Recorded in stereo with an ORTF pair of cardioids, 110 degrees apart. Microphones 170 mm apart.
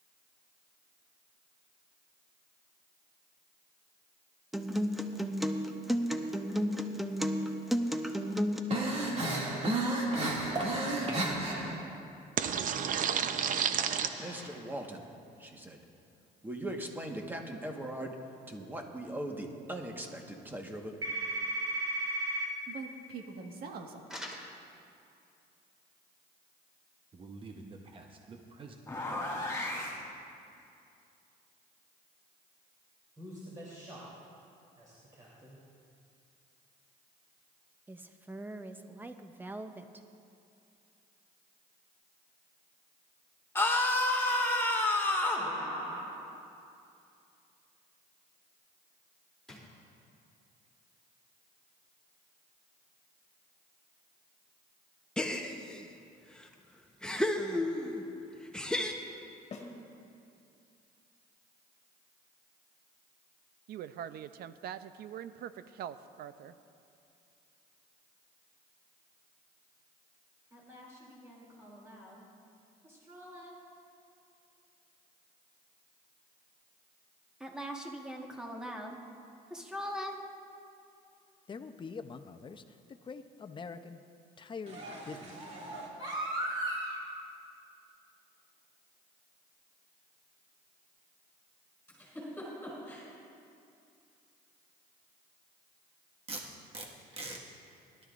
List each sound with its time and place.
4.5 s a guitar: straight ahead, 0.8 m
8.7 s breathing: 40° right, 2.5 m
10.6 s a pop: 25° right, 4 m
12.4 s frying: 50° right, 0.7 m
14.2 s a man speaking: 10° right, 1.4 m
21.0 s a phone ringing: 25° right, 5 m
22.7 s a woman speaking: 65° right, 1.7 m
24.1 s crumpling: 5° right, 2 m
27.1 s a man speaking: 30° right, 0.9 m
28.9 s a zipper: 15° left, 3.5 m
33.2 s a man speaking: 25° right, 3.5 m
37.9 s a woman speaking: 10° right, 0.8 m
43.5 s a scream: 15° left, 2 m
49.5 s a drawer: 5° left, 3 m
55.2 s a gasp: 5° left, 1.0 m
59.5 s a snare drum: 40° left, 1.8 m
63.7 s a woman speaking: 65° right, 0.6 m
70.5 s a woman speaking: 15° right, 3 m
77.4 s a woman speaking: 5° right, 1.5 m
81.5 s a man speaking: 30° left, 0.7 m
84.7 s a bird: 40° right, 2.5 m
86.0 s a baby crying: 25° right, 4 m
91.9 s a giggle: 10° left, 5.5 m
96.3 s tape being pulled: 35° right, 1.7 m